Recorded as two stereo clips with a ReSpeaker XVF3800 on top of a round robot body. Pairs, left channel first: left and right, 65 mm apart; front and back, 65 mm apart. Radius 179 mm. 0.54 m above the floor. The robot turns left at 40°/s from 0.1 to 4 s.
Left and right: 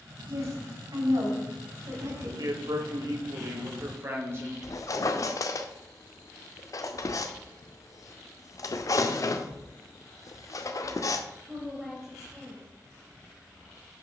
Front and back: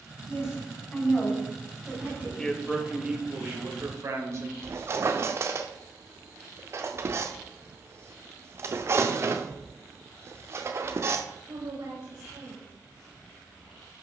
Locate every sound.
0.3 s a woman speaking: 45° right, 6.5 m; by 2.3 s 125° right, 6.5 m
2.4 s a man speaking: 75° right, 2.5 m; by 4.5 s 140° right, 2.5 m
4.6 s a squeak: 130° left, 0.7 m
11.5 s a woman speaking: 170° right, 3.5 m